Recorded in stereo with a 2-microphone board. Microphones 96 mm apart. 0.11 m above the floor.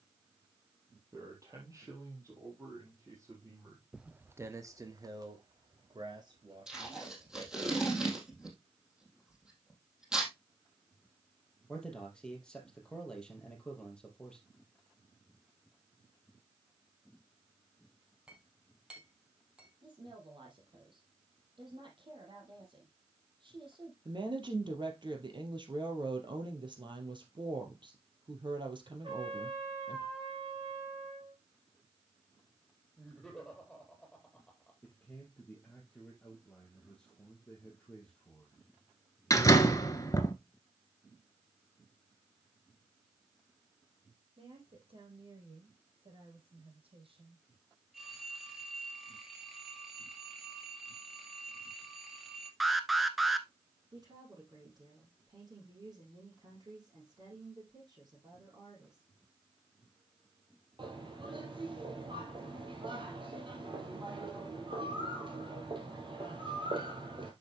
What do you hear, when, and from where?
1.1 s a man speaking: 35° right (ahead or behind), 4 m; by 3.8 s 30° right (ahead or behind), 5.5 m
3.9 s footsteps: 5° right (ahead or behind), 0.8 m; by 7.5 s 50° right (ahead or behind), 4.5 m
6.7 s tape being pulled: 5° right (ahead or behind), 3.5 m
11.7 s a man speaking: 10° left (ahead or behind), 3 m
18.3 s a clink: 10° right (ahead or behind), 2.5 m
19.8 s a woman speaking: 55° right (ahead or behind), 3.5 m
24.1 s a woman speaking: 50° right (ahead or behind), 2.5 m
29.0 s a trumpet: 60° right (ahead or behind), 5 m
33.0 s laughter: centre (ahead or behind), 4.5 m
34.8 s a man speaking: 10° left (ahead or behind), 2.5 m
39.3 s a door slam: 35° left (ahead or behind), 1.0 m
44.4 s a woman speaking: 65° right (ahead or behind), 5 m
47.9 s a phone ringing: 5° right (ahead or behind), 2 m
52.6 s an alarm: centre (ahead or behind), 0.8 m
53.9 s a woman speaking: 45° right (ahead or behind), 6.5 m
60.8 s a bird: 55° right (ahead or behind), 2.5 m